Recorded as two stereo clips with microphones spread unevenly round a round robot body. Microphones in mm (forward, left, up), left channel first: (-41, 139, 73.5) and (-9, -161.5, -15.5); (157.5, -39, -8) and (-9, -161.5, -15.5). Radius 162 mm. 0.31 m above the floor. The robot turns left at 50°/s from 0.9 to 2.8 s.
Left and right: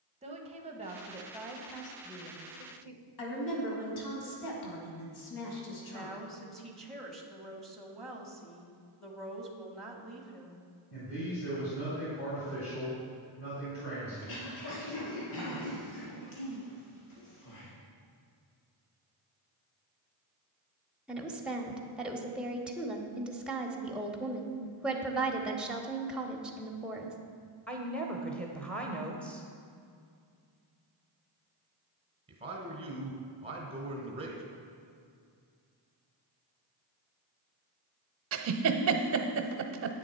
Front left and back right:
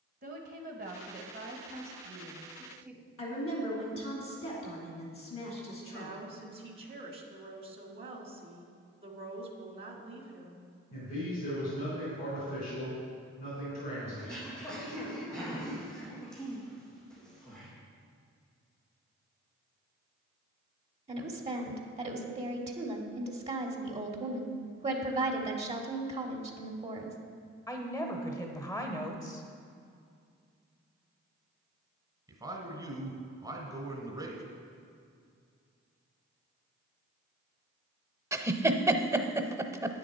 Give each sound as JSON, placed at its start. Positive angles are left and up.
{"t": 0.2, "sound": "a woman speaking", "azimuth_deg": -130, "distance_m": 1.4}
{"t": 3.2, "sound": "a woman speaking", "azimuth_deg": 65, "distance_m": 2.5}
{"t": 5.9, "sound": "a woman speaking", "azimuth_deg": -165, "distance_m": 1.5}
{"t": 10.9, "sound": "a man speaking", "azimuth_deg": 45, "distance_m": 3.0}
{"t": 14.2, "sound": "throat clearing", "azimuth_deg": 115, "distance_m": 3.0}
{"t": 21.1, "sound": "a woman speaking", "azimuth_deg": -140, "distance_m": 1.0}
{"t": 27.7, "sound": "a woman speaking", "azimuth_deg": -20, "distance_m": 1.1}
{"t": 32.3, "sound": "a man speaking", "azimuth_deg": -90, "distance_m": 1.4}
{"t": 38.3, "sound": "a giggle", "azimuth_deg": -70, "distance_m": 0.7}